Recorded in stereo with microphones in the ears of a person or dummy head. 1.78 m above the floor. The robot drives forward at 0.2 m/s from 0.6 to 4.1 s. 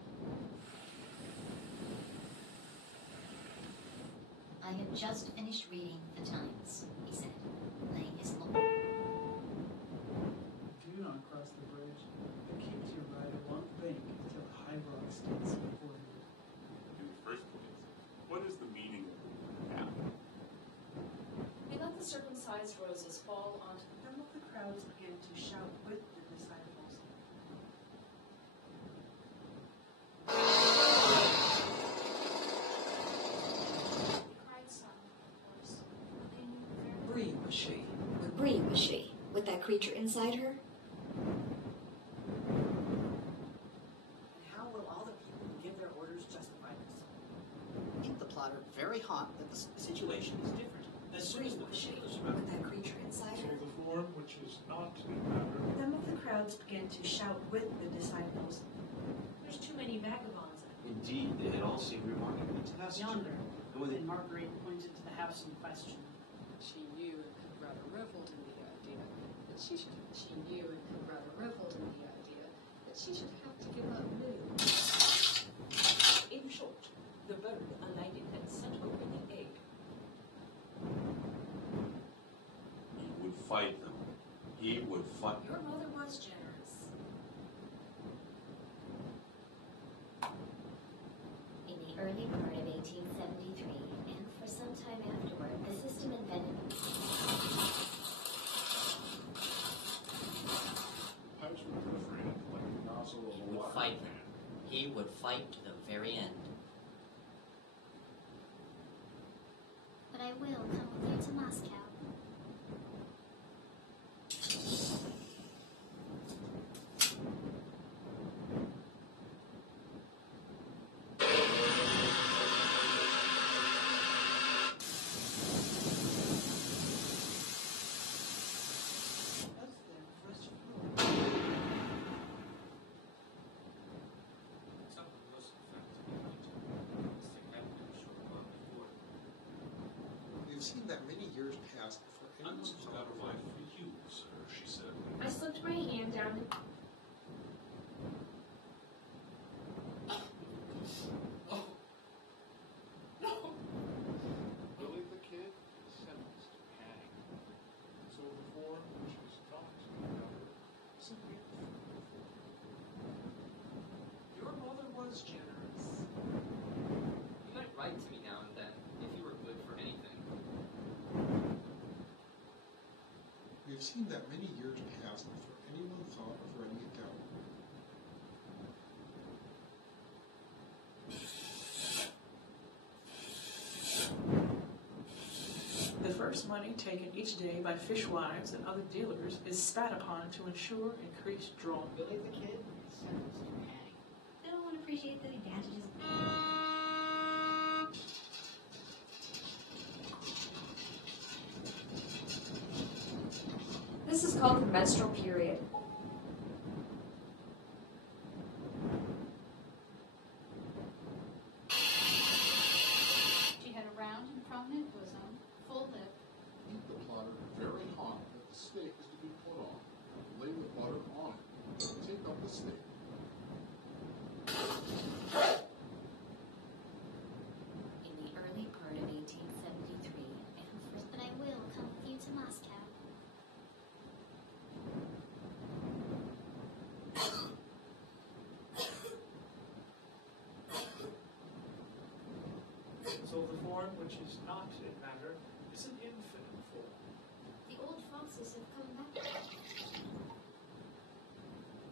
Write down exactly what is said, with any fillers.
I have just finished reading The Times, he said, laying his look. Do not cross the bridge, but keep to your right along the bank until the high rock stands before you. In the first place, what is the meaning of the path? We let the circumcised roses fall onto the them of the crowds begin to shout with the disciples. Bree was she? Bree was she, with that creature inside her? And how will all the people who give their orders justify this? Keep the plotter very hot that the situation is different. As soon as the was she, with that creature inside her? So the form which is not to be mattered. Some of the crowds began to shout with the disciples. There's too many vagabonds. Indeed, they had all seemed remarkably taciturn. Yonder, and Marguerite pointed to the house in question. She knew and had rather reveled in the idea that she should. She knew and had rather reveled in the idea that she should have to give up news. In short, the bird alighted and sent open the egg. He would fight them. He would fight. Your mother was generous. In the early part of eighteen seventy-three, and for some time afterward, the system invented. Pipes were perforated like the nozzle of a water fight them. He would fight to the very end. But I will come with you to Moscow. Seen that many years passed before anyone was out of life for you, sir, she said. I slipped my hand down. Oh. No. Billy the Kid is sentenced to hang. So the form which is not to be mattered simply your mother was generous. You might write to me now and then if you were good for anything. We have seen that many years passed before anyone thought of writing it down. The first money taken each day by fishwives and other dealers is spat upon to ensure increased draw. Billy the Kid is sentenced to hang. I don't want to appreciate that he dashes his... This is called the menstrual period. She had a round and prominent bosom, full lip. Keep the plotter very hot that the steak is to be put on. Lay the butter on it. Take up the steak. In the early part of eighteen seventy-three, and first, but I will come with you to Moscow. So the form which is not in matter is an infinite form. The old foxes have come back.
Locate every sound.
4.6 s a woman speaking: 25° right (ahead or behind), 1.7 m
8.5 s a piano: 75° left (ahead or behind), 0.9 m
10.7 s a woman speaking: 45° left (ahead or behind), 1.8 m
17.0 s a man speaking: 75° left (ahead or behind), 0.9 m
21.7 s a woman speaking: 35° left (ahead or behind), 1.9 m
24.0 s a woman speaking: 25° right (ahead or behind), 1.6 m
30.3 s a drill: 20° left (ahead or behind), 0.8 m
34.3 s a woman speaking: 60° left (ahead or behind), 1.3 m
37.1 s a woman speaking: 30° left (ahead or behind), 1.8 m
38.4 s a woman speaking: 35° right (ahead or behind), 0.6 m
44.3 s a man speaking: 75° left (ahead or behind), 1.2 m
48.0 s a man speaking: 75° left (ahead or behind), 0.5 m
49.8 s a man speaking: 80° left, 0.7 m
51.3 s a woman speaking: 55° left (ahead or behind), 1.6 m
53.4 s a man speaking: 45° right (ahead or behind), 0.7 m
55.8 s a woman speaking: 45° left (ahead or behind), 1.8 m
59.4 s a woman speaking: 45° left (ahead or behind), 1.4 m
60.8 s a man speaking: 10° right (ahead or behind), 1.2 m
62.9 s a man speaking: 5° right (ahead or behind), 0.8 m
66.6 s a woman speaking: 55° left (ahead or behind), 0.5 m
70.1 s a woman speaking: 70° right (ahead or behind), 0.5 m
74.6 s crumpling: 65° left (ahead or behind), 1.2 m
76.3 s a woman speaking: 35° left (ahead or behind), 0.8 m
83.0 s a man speaking: 25° left (ahead or behind), 0.8 m
85.4 s a woman speaking: 70° left (ahead or behind), 1.4 m
90.2 s a camera shutter: 55° right (ahead or behind), 0.7 m
91.7 s a woman speaking: 10° right (ahead or behind), 1.6 m
96.7 s crumpling: 60° left (ahead or behind), 1.6 m
101.2 s a man speaking: 25° right (ahead or behind), 1.6 m
103.3 s a man speaking: 70° left (ahead or behind), 1.0 m
110.1 s a woman speaking: 60° left (ahead or behind), 0.8 m
114.3 s tape being pulled: 15° left (ahead or behind), 1.2 m
121.2 s a blender: 60° left (ahead or behind), 0.9 m
124.8 s a hiss: 65° left (ahead or behind), 0.6 m
129.6 s a woman speaking: 20° left (ahead or behind), 1.0 m
131.0 s an explosion: 10° left (ahead or behind), 1.0 m
134.9 s a man speaking: 70° left (ahead or behind), 1.7 m
140.5 s a man speaking: 65° left (ahead or behind), 0.7 m
142.4 s a man speaking: 40° left (ahead or behind), 2 m
145.2 s a woman speaking: 50° left (ahead or behind), 1.6 m
146.5 s a camera shutter: 25° left (ahead or behind), 0.6 m
150.1 s crying: 25° left (ahead or behind), 0.6 m
154.8 s a man speaking: 10° left (ahead or behind), 0.5 m
158.1 s a man speaking: 45° left (ahead or behind), 0.6 m
164.3 s a woman speaking: 10° left (ahead or behind), 1.3 m
167.5 s a man speaking: 5° left (ahead or behind), 0.9 m
173.7 s a man speaking: 80° left, 1.7 m
181.1 s writing: 40° left (ahead or behind), 2.0 m
186.0 s a woman speaking: 65° left (ahead or behind), 1.1 m
191.9 s a man speaking: 35° left (ahead or behind), 2 m
194.4 s a woman speaking: 65° left (ahead or behind), 1.1 m
196.0 s a violin: 65° left (ahead or behind), 1.6 m
197.9 s dripping: 55° left (ahead or behind), 1.8 m
204.1 s a woman speaking: 60° left (ahead or behind), 1.2 m
205.7 s a piano: 60° left (ahead or behind), 1.6 m
211.7 s a hiss: 10° right (ahead or behind), 1.3 m
213.6 s a woman speaking: 5° left (ahead or behind), 1.2 m
216.7 s a man speaking: 50° right (ahead or behind), 0.5 m
221.8 s a cowbell: 45° right (ahead or behind), 0.6 m
224.5 s a zipper: 10° left (ahead or behind), 0.5 m
228.0 s a woman speaking: 60° right (ahead or behind), 0.6 m
231.1 s a woman speaking: 60° left (ahead or behind), 0.8 m
237.1 s a cough: 40° right (ahead or behind), 0.7 m
243.2 s a man speaking: 10° left (ahead or behind), 1.5 m
247.7 s a woman speaking: 35° left (ahead or behind), 1.9 m
249.2 s a splash: 25° right (ahead or behind), 0.5 m